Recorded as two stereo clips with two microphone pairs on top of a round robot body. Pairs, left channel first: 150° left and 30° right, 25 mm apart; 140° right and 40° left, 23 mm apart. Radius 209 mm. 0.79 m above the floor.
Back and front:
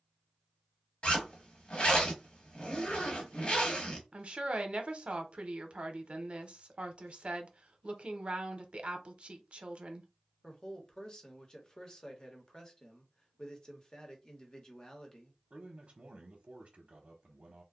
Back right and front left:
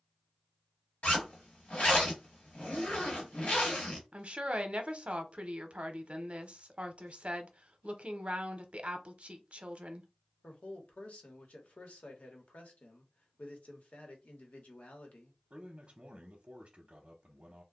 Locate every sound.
1.0 s a zipper: 165° right, 1.4 m
4.1 s a woman speaking: 10° left, 0.8 m
10.4 s a man speaking: 145° right, 1.0 m
15.5 s a man speaking: straight ahead, 0.7 m